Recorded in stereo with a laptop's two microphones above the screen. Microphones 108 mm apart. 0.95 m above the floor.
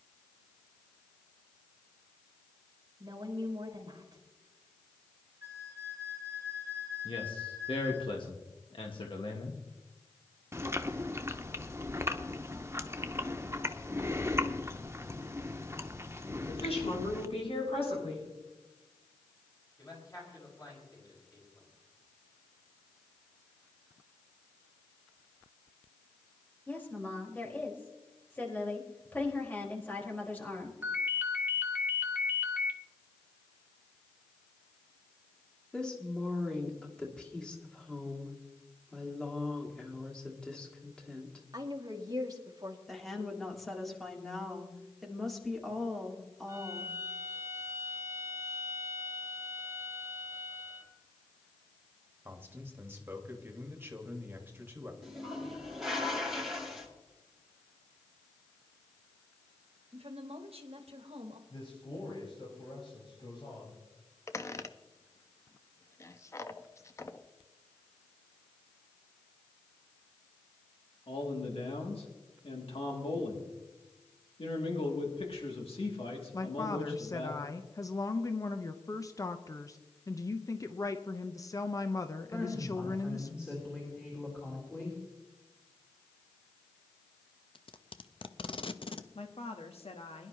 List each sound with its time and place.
3.0 s a woman speaking: 50° right (ahead or behind), 3.5 m
5.4 s a flute: 25° right (ahead or behind), 2.0 m
7.0 s a man speaking: 55° left (ahead or behind), 1.4 m
10.5 s chewing: 25° right (ahead or behind), 0.6 m
16.5 s a woman speaking: 75° left (ahead or behind), 8 m
19.8 s a man speaking: 40° left (ahead or behind), 5 m
26.7 s a woman speaking: 15° left (ahead or behind), 4.5 m
30.8 s a ringtone: 15° right (ahead or behind), 1.1 m
35.7 s a woman speaking: 10° left (ahead or behind), 1.8 m
41.5 s a woman speaking: 40° right (ahead or behind), 2 m
42.9 s a woman speaking: centre (ahead or behind), 3 m
46.5 s a violin: 30° right (ahead or behind), 1.5 m
52.2 s a man speaking: 20° right (ahead or behind), 1.5 m
55.0 s a toilet flushing: centre (ahead or behind), 4.5 m
59.9 s a woman speaking: 70° right (ahead or behind), 1.2 m
61.5 s a man speaking: 60° left (ahead or behind), 5 m
64.3 s a squeak: 30° left (ahead or behind), 0.5 m
71.1 s a man speaking: 70° left (ahead or behind), 2.5 m
76.3 s a woman speaking: 35° left (ahead or behind), 0.7 m
82.3 s a woman speaking: 25° left (ahead or behind), 3.5 m
87.5 s tape being pulled: 60° left (ahead or behind), 0.6 m
89.2 s a woman speaking: 75° left (ahead or behind), 1.2 m